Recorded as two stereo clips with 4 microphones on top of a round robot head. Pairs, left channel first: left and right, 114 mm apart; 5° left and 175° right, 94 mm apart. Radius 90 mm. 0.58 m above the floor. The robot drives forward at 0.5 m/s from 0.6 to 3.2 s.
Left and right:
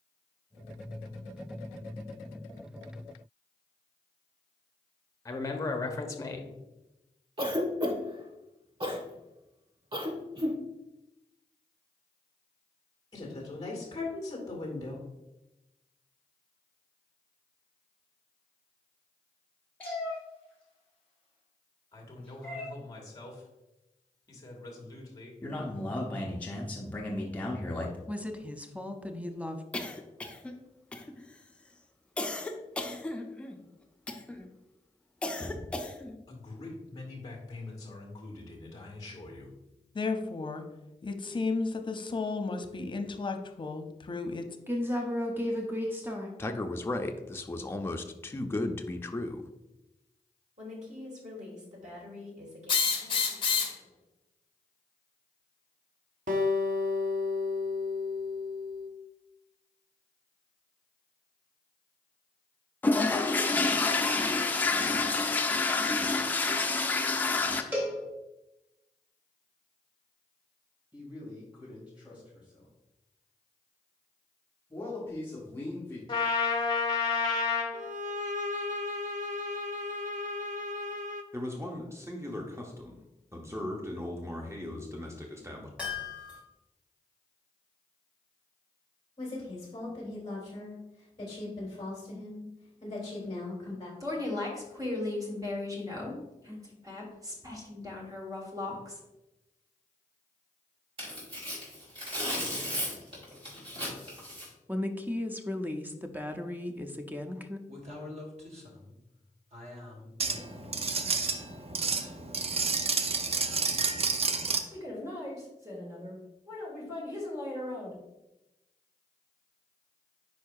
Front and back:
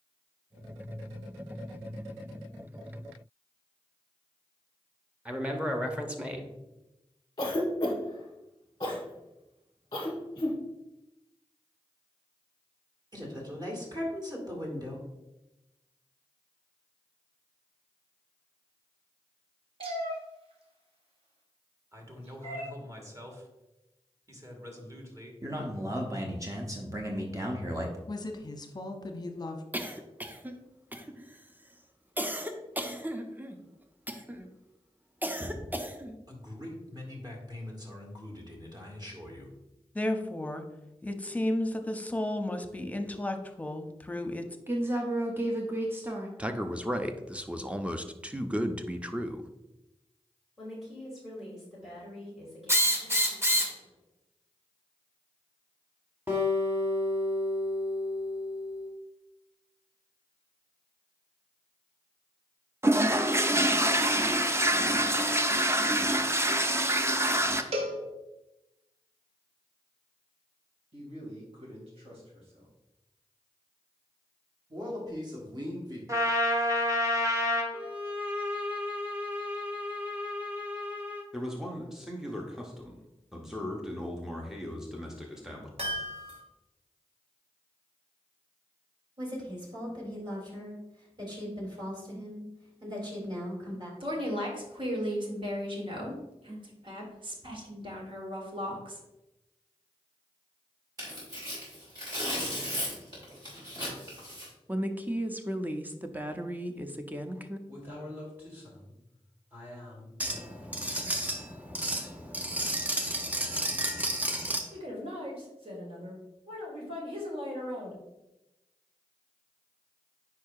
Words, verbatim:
I remember a reference made. It had little lace curtains at the window. I don't know how to help myself, he said resolutely. You're not in love by any chance and bringing me down here like... Was it his fault that he loved... A great many back payments are included in it, I assure you. Therefore, it seems that the soul must be intellectual through its... Gonzaburo gave a great start. Tiger was right. This was almost too good to be true. When the key is released, the battery is again... He really couldn't trust herself. Boil a piece of lean veal. There was one singular custom observed in old Marheo's domestic establishment. Was it his fault that he loved her, that she had been false to him, and that she had now come back? Thorny likes queer leaves and berries, you know, answered Bab, spatting down her rough locks. When the key is released, the battery is again connected. With our love to Sam, I am... Speaking of knives, said another, why don't we find his and lay it around?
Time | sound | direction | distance
5.2 | a man speaking | 120° left | 1.1 m
7.4 | a cough | 50° right | 2 m
13.1 | a woman speaking | 145° left | 2 m
19.8 | a cat meowing | 170° left | 1.6 m
21.9 | a man speaking | 140° left | 1.7 m
25.4 | a man speaking | 160° left | 1.0 m
28.1 | a woman speaking | 15° right | 0.9 m
29.7 | a cough | 155° left | 0.7 m
36.3 | a man speaking | 145° left | 2 m
40.0 | a woman speaking | 75° left | 0.8 m
44.7 | a woman speaking | 140° right | 0.8 m
46.4 | a man speaking | 125° left | 0.6 m
50.6 | a woman speaking | 90° right | 2.5 m
52.7 | a drill | 130° left | 1.4 m
56.3 | a guitar | 100° right | 1.2 m
62.8 | a toilet flushing | 150° left | 0.6 m
67.7 | a cowbell | 165° right | 1.1 m
70.9 | a man speaking | 170° right | 3 m
74.7 | a man speaking | 160° left | 1.6 m
76.1 | a trumpet | 135° left | 1.4 m
77.7 | a violin | 100° right | 0.6 m
81.3 | a man speaking | 100° right | 1.0 m
85.8 | a chime | 170° right | 1.9 m
89.2 | a woman speaking | 145° left | 3.5 m
94.0 | a woman speaking | 150° right | 1.7 m
101.0 | tearing paper | 130° right | 3 m
104.7 | a woman speaking | 140° right | 0.6 m
107.7 | a man speaking | 105° right | 1.9 m
110.2 | a clink | 105° right | 0.5 m
114.7 | a woman speaking | 155° right | 2 m